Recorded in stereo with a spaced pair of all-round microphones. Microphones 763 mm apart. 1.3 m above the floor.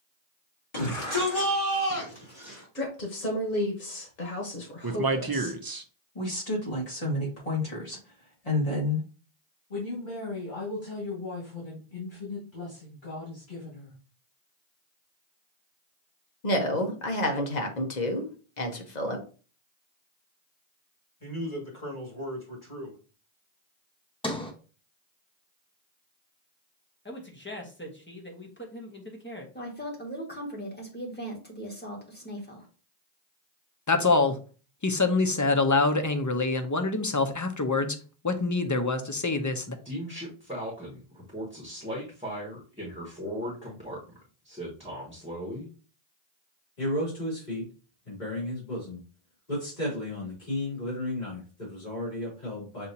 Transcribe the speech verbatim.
Come on! Stripped of summer leaves, the houses were hopeless. With my tears. We stood like so many pointers, and then... When you marry, I will tell your wife what an infinite blessing God has given her. No, I haven't happened to, answered Philip. He knew that the colonel's words were true. I would suggest, said she, that we put him into the carriage. So I felt a little comforted as we advanced to the assault of Snaefell. That's all, he suddenly said aloud angrily, and wondered himself afterwards what need there was to say this. Steamship Falcon reports a slight fire in her forward compartment, said Tom slowly. He rose to his feet, and baring his bosom, looked steadily on the keen, glittering knife that was already upheld by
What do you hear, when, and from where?
0.7 s a shout: 45° left (ahead or behind), 2.5 m; by 2.6 s 60° left (ahead or behind), 4 m
2.8 s a woman speaking: 80° left, 1.3 m
4.8 s a man speaking: 30° right (ahead or behind), 0.6 m
6.2 s a woman speaking: 50° left (ahead or behind), 1.9 m
9.7 s a woman speaking: 80° left, 2 m
16.4 s a woman speaking: 60° left (ahead or behind), 1.2 m
21.2 s a man speaking: 35° left (ahead or behind), 2.5 m
24.2 s a sliding door: 5° left (ahead or behind), 0.6 m
27.1 s a man speaking: 15° left (ahead or behind), 1.2 m
29.6 s a woman speaking: 10° left (ahead or behind), 1.6 m
33.9 s a man speaking: 25° left (ahead or behind), 0.5 m
39.9 s a man speaking: 10° right (ahead or behind), 1.4 m
46.8 s a man speaking: 65° left (ahead or behind), 3 m